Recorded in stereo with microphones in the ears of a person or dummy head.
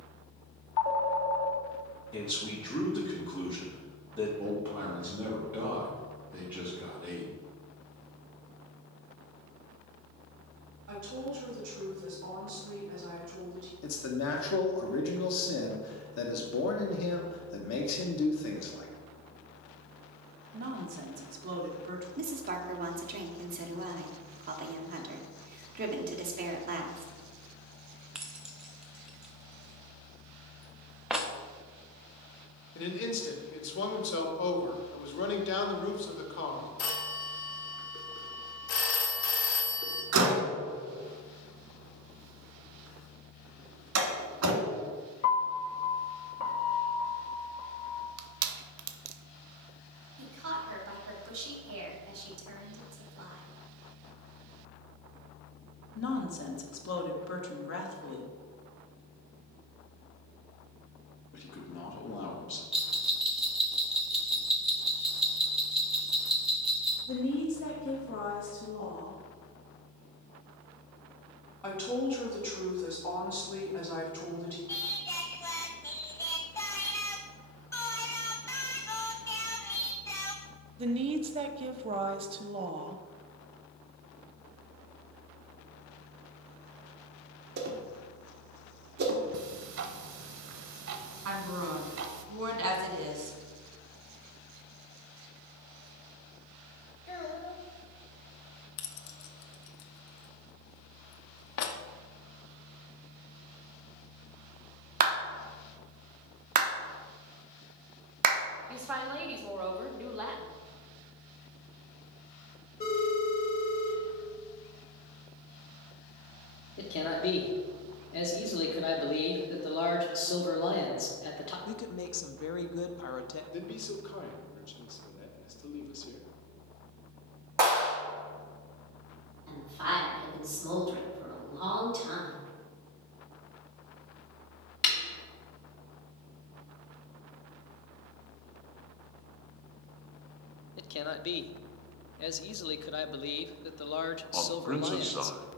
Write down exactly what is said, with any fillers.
Hence, we drew the conclusion that old planets never died, they just got eaten. I told her the truth as honestly as I have told it to you. It's the natural, original sin that is born in him that makes him do things like it. Nonsense, exploded Bertram. Missus Barker wants a drink, and so do I, called the young hunter, driven to despair at last. In an instant, it swung himself over and was running down the roofs of the car. He caught her by her bushy hair as she turned to fly. Nonsense, exploded Bertram wrathfully. But he could not allow himself. The needs that give rise to law. I told her the truth as honestly as I have told it to you. The needs that give rise to law. I'm ruined, ruined as it is. These fine ladies, moreover, knew Latin. It cannot be. As easily could I believe that the large silver lions at the top. We could make some very good pyrotechnics. Then be so kind, Merchant Spinette, as to leave us here. And the fire had been smoldering for a long time. It cannot be. As easily could I believe that the large On silver lions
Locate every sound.
0.8 s a phone ringing: 75° left (ahead or behind), 1.3 m
2.1 s a man speaking: 20° left (ahead or behind), 2 m
4.4 s a man speaking: 15° right (ahead or behind), 2.5 m
10.9 s a woman speaking: 65° right (ahead or behind), 2 m
13.8 s a man speaking: 80° left, 1.0 m
20.5 s a woman speaking: 50° right (ahead or behind), 1.1 m
22.2 s a woman speaking: 45° right (ahead or behind), 0.9 m
28.1 s keys jangling: 10° right (ahead or behind), 0.6 m
32.8 s a man speaking: 70° left (ahead or behind), 1.4 m
36.8 s a phone ringing: 60° left (ahead or behind), 1.7 m
40.1 s a door slam: 75° right (ahead or behind), 2 m
45.2 s a piano: 45° left (ahead or behind), 0.9 m
48.2 s crushing: 85° right, 0.7 m
50.2 s a woman speaking: 65° right (ahead or behind), 2 m
56.0 s a woman speaking: 65° left (ahead or behind), 1.5 m
61.3 s a man speaking: 60° left (ahead or behind), 1.7 m
62.7 s a bell: 5° right (ahead or behind), 0.7 m
67.1 s a woman speaking: 55° left (ahead or behind), 1.0 m
71.6 s a woman speaking: 5° left (ahead or behind), 2 m
74.7 s singing: 10° left (ahead or behind), 0.5 m
80.8 s a woman speaking: 30° right (ahead or behind), 0.5 m
87.6 s a whoosh: 55° right (ahead or behind), 1.2 m
89.3 s ticking: 65° right (ahead or behind), 0.7 m
91.2 s a woman speaking: 75° right (ahead or behind), 2 m
97.1 s a child speaking: 40° left (ahead or behind), 1.0 m
98.8 s keys jangling: 65° left (ahead or behind), 0.7 m
105.0 s a clap: 45° right (ahead or behind), 0.9 m
108.7 s a woman speaking: 10° right (ahead or behind), 1.3 m
112.8 s a phone ringing: 35° left (ahead or behind), 3 m
116.8 s a man speaking: 70° left (ahead or behind), 1.1 m
121.7 s a woman speaking: 70° left (ahead or behind), 0.6 m
123.5 s a man speaking: 75° left (ahead or behind), 1.5 m
127.6 s a clap: 20° right (ahead or behind), 3 m
129.5 s a woman speaking: 20° right (ahead or behind), 3 m
134.8 s a snare drum: 50° left (ahead or behind), 1.6 m
140.8 s a man speaking: 80° left, 0.5 m
144.3 s a man speaking: 5° right (ahead or behind), 0.7 m